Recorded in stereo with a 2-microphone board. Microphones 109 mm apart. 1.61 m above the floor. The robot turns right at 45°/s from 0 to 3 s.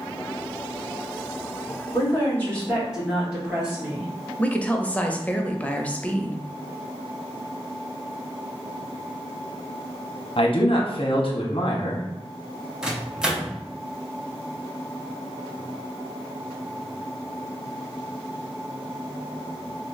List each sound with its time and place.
1.9 s a woman speaking: 140° left, 1.7 m; by 4.1 s 170° right, 1.7 m
4.4 s a woman speaking: 15° left (ahead or behind), 0.5 m
10.4 s a man speaking: 60° left (ahead or behind), 0.9 m
12.8 s a microwave: 5° right (ahead or behind), 0.7 m